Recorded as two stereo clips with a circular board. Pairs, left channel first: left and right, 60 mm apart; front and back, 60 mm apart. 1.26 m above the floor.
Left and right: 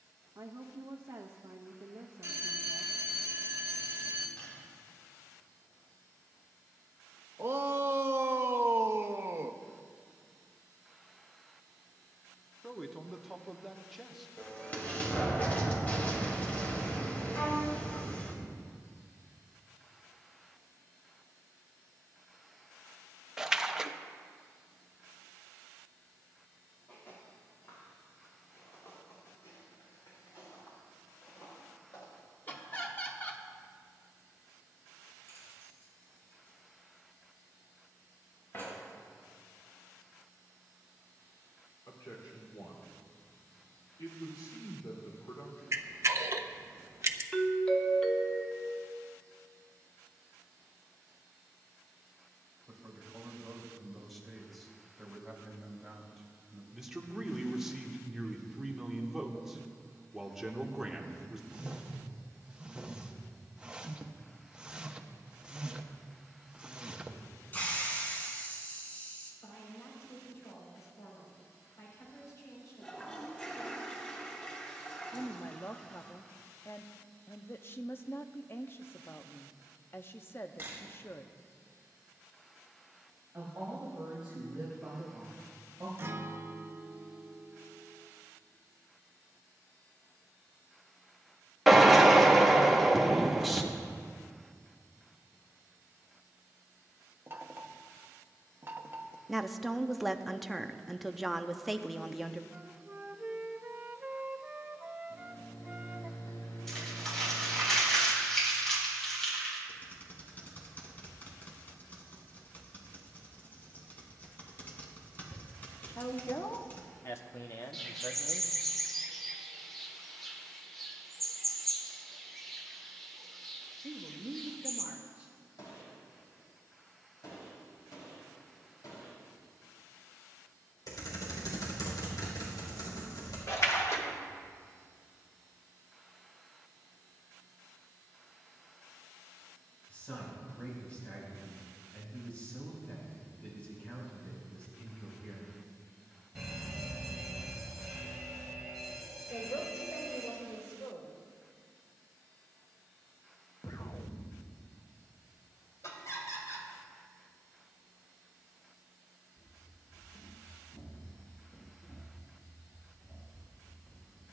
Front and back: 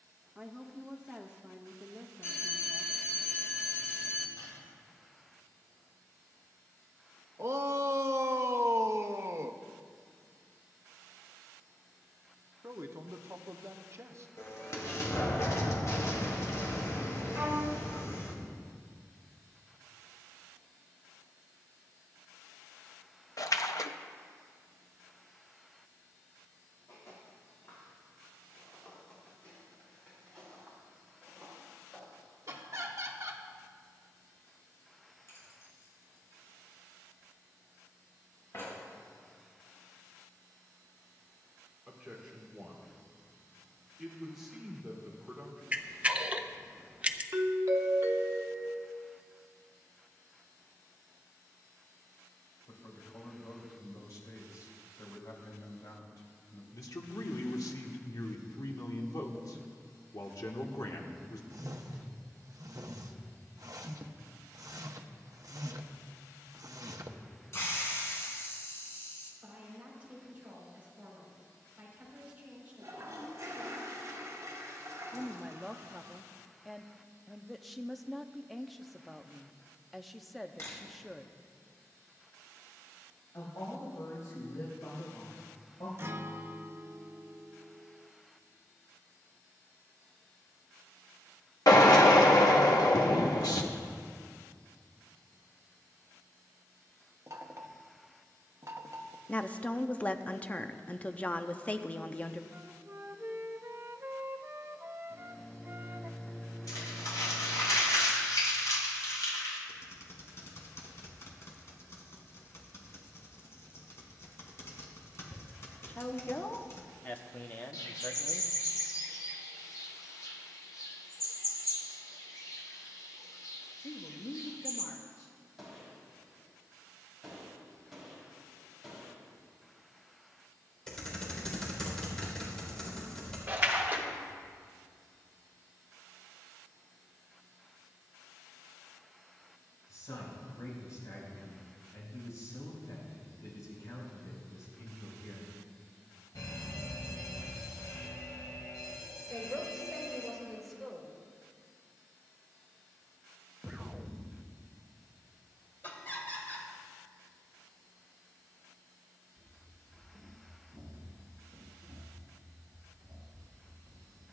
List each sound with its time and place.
0.3 s a woman speaking: 100° right, 0.8 m
2.2 s a bell: 55° right, 1.5 m
4.4 s a camera shutter: 20° left, 4 m
7.4 s a shout: 140° right, 0.8 m
12.6 s a man speaking: straight behind, 0.8 m
14.4 s an explosion: 30° left, 2.5 m
17.4 s a violin: 125° left, 5 m
23.4 s a splash: 10° right, 0.6 m
26.9 s footsteps: 30° left, 4.5 m; by 32.2 s 85° left, 8.5 m
32.5 s laughter: 145° left, 1.8 m
35.3 s keys jangling: 40° left, 6 m
41.9 s a man speaking: 100° left, 3 m
45.7 s a camera shutter: 115° right, 0.6 m
47.3 s a doorbell: 160° left, 0.9 m
52.7 s a man speaking: straight ahead, 3 m
56.7 s a man speaking: 10° right, 1.4 m
61.5 s a whoosh: 165° right, 0.8 m
67.5 s a hiss: 35° left, 2.5 m
69.4 s a woman speaking: 115° left, 4 m
72.8 s a toilet flushing: 155° left, 3 m
75.1 s a woman speaking: 90° left, 0.6 m
80.6 s a camera shutter: 35° right, 4 m
83.3 s a woman speaking: 20° right, 5 m
86.0 s a guitar: 135° right, 0.6 m
91.7 s a drill: straight ahead, 1.1 m
97.3 s knocking: 145° right, 0.8 m
99.3 s a woman speaking: 5° right, 0.5 m
102.5 s a flute: 150° right, 0.5 m
105.1 s a microwave: 75° left, 1.0 m
106.7 s crumpling: 5° left, 5 m
109.7 s typing on a keyboard: 35° left, 2 m
115.9 s a man speaking: 55° left, 0.9 m
117.7 s a bird: 5° left, 1.4 m
123.8 s a woman speaking: 30° right, 0.8 m
125.6 s a gunshot: 90° left, 5.5 m
130.9 s typing on a keyboard: 80° left, 3.5 m
133.5 s a splash: 125° left, 1.4 m
139.9 s a man speaking: 20° left, 5 m
146.3 s an alarm: 5° right, 3.5 m
149.3 s a woman speaking: 90° left, 2.5 m
153.6 s an explosion: 100° left, 0.6 m
155.8 s laughter: 55° left, 3.5 m
159.4 s running footsteps: 100° left, 2 m; by 164.2 s 155° left, 4.5 m